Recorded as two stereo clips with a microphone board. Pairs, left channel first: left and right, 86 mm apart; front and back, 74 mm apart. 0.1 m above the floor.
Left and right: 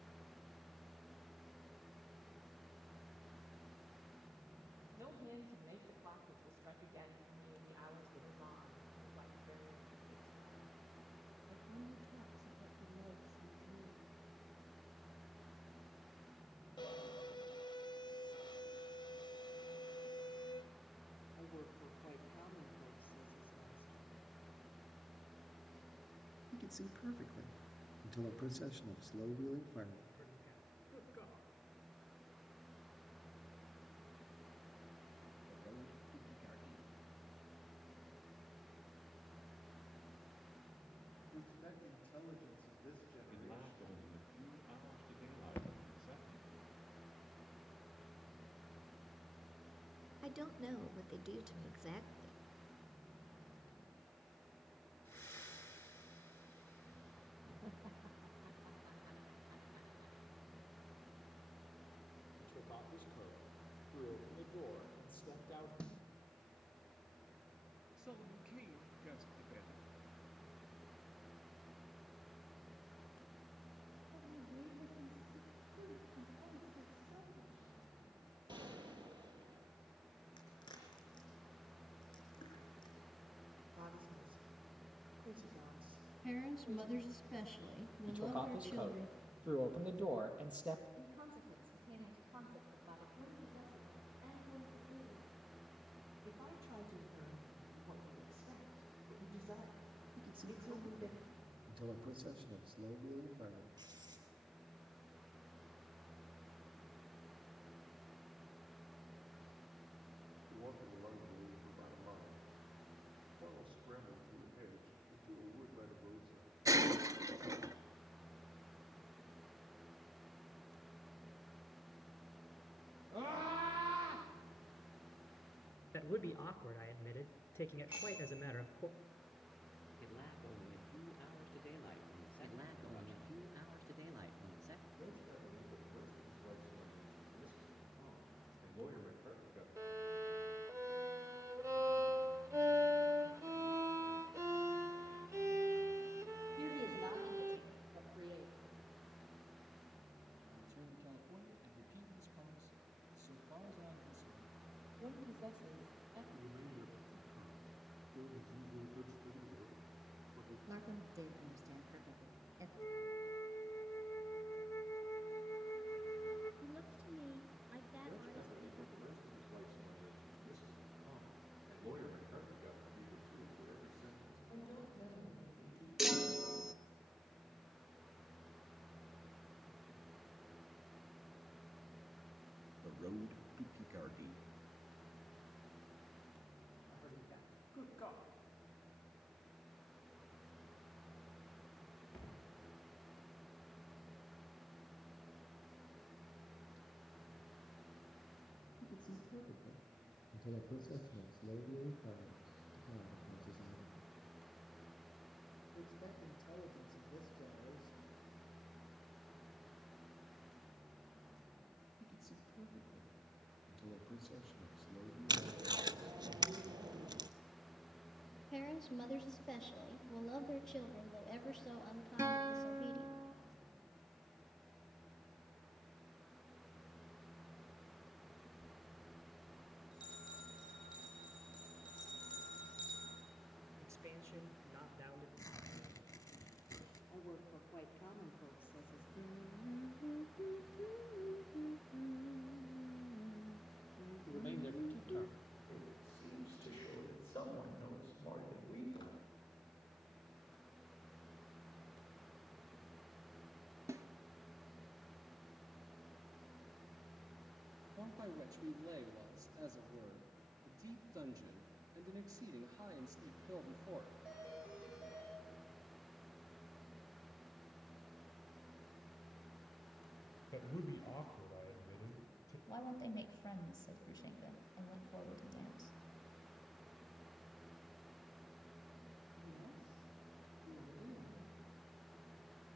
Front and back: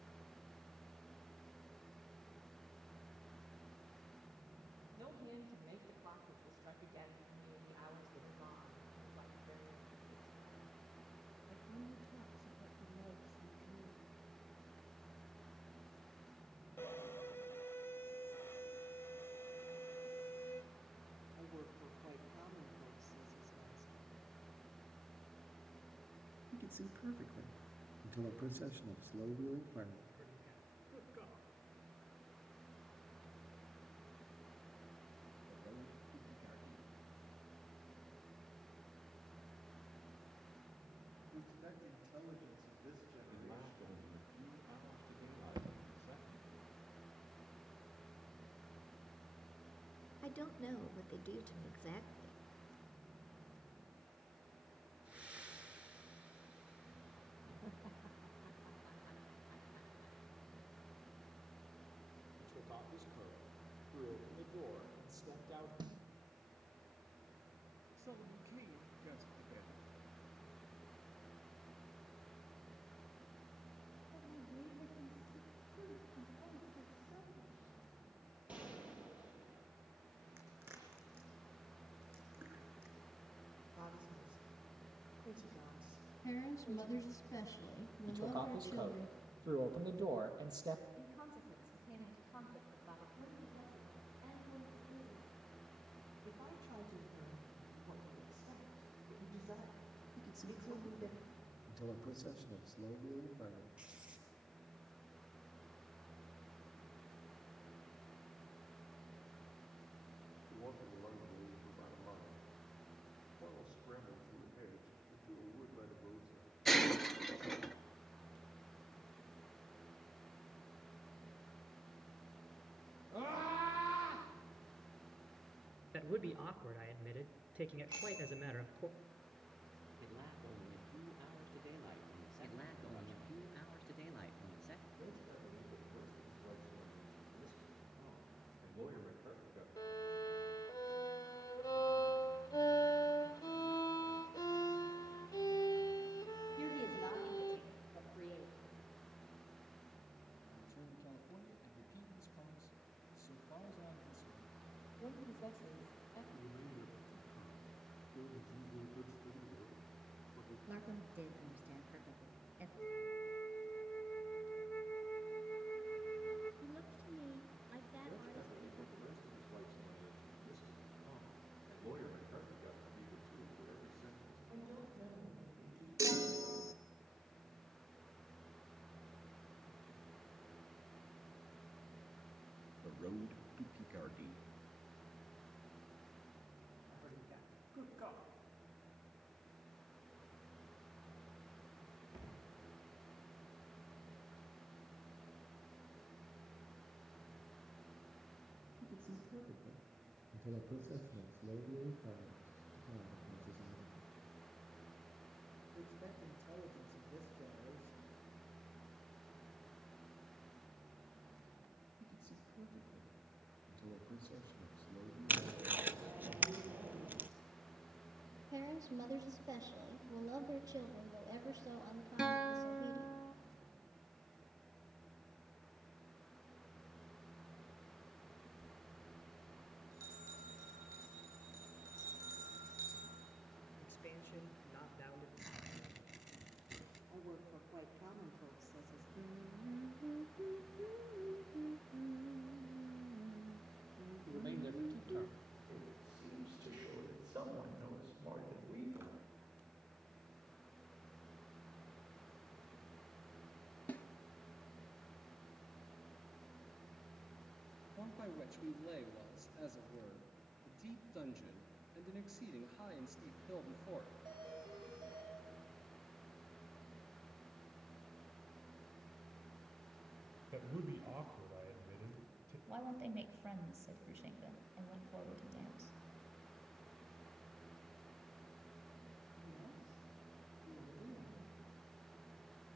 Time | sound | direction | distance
5.0 | a woman speaking | 150° right | 4.5 m
11.5 | a woman speaking | 95° right | 1.6 m
16.8 | a violin | 60° left | 0.6 m
21.4 | a woman speaking | 150° left | 2.5 m
26.5 | a man speaking | straight behind | 1.4 m
30.1 | a man speaking | 145° left | 1.9 m
35.5 | a man speaking | 175° right | 2 m
41.3 | a man speaking | 165° left | 6 m
43.3 | a man speaking | 170° right | 3 m
45.5 | a thud | 155° left | 1.3 m
50.2 | a woman speaking | 20° right | 1.1 m
55.0 | breathing | 120° left | 1.3 m
57.4 | laughter | 135° right | 3 m
62.4 | a man speaking | 155° left | 3 m
65.8 | a snare drum | 170° left | 1.0 m
68.0 | a man speaking | 170° right | 1.6 m
74.1 | a woman speaking | 105° right | 5 m
78.5 | a gunshot | 110° right | 2 m
80.4 | a crack | 125° left | 4 m
83.8 | a woman speaking | 105° right | 5.5 m
86.2 | a woman speaking | 20° right | 1.5 m
88.1 | a man speaking | 165° right | 2.5 m
91.0 | a woman speaking | 105° right | 5.5 m
93.2 | a woman speaking | 155° right | 10 m
96.2 | a woman speaking | 150° right | 7.5 m
100.2 | a man speaking | 95° right | 4 m
103.8 | writing | 110° right | 3 m
110.4 | a man speaking | 105° right | 5.5 m
116.7 | breaking glass | 85° right | 0.8 m
123.1 | a scream | 125° right | 7.5 m
125.9 | a man speaking | 125° left | 1.3 m
127.9 | a bicycle bell | 155° right | 7.5 m
130.0 | a man speaking | 155° left | 2.5 m
132.4 | a man speaking | 80° right | 1.7 m
135.0 | a man speaking | 165° right | 7 m
139.8 | a violin | 40° right | 1.1 m
146.6 | a woman speaking | 75° right | 3 m
150.5 | a man speaking | 50° right | 3 m
155.0 | a woman speaking | 60° right | 3.5 m
156.3 | a man speaking | 50° right | 4.5 m
160.7 | a woman speaking | 125° right | 1.7 m
162.8 | a flute | 60° left | 0.8 m
166.6 | a woman speaking | 140° right | 1.1 m
168.1 | a man speaking | 140° right | 7 m
174.5 | a woman speaking | 145° left | 8 m
176.0 | a chime | 175° right | 0.8 m
182.8 | a man speaking | 125° right | 1.6 m
186.9 | a man speaking | 165° left | 5 m
192.1 | a thud | 165° left | 9.5 m
198.8 | a man speaking | 125° left | 4.5 m
205.7 | a man speaking | 125° left | 5 m
212.0 | a man speaking | straight behind | 3 m
215.3 | tape being pulled | 120° right | 0.6 m
218.5 | a woman speaking | 175° left | 2 m
222.2 | a guitar | 105° right | 1.9 m
228.6 | a bell | 135° left | 8 m
233.8 | a man speaking | 50° right | 1.6 m
235.4 | tearing paper | 100° left | 1.7 m
237.1 | a woman speaking | 150° left | 1.9 m
239.2 | singing | 130° left | 0.8 m
244.3 | a man speaking | 160° left | 3 m
245.7 | a man speaking | 150° left | 9 m
248.9 | a squeak | 130° left | 5 m
253.9 | a snare drum | 60° right | 0.9 m
258.0 | a man speaking | 100° right | 2 m
264.2 | a doorbell | 165° right | 8 m
270.5 | a man speaking | 130° left | 2.5 m
272.7 | a woman speaking | 125° left | 2.5 m
279.4 | a woman speaking | 110° right | 8 m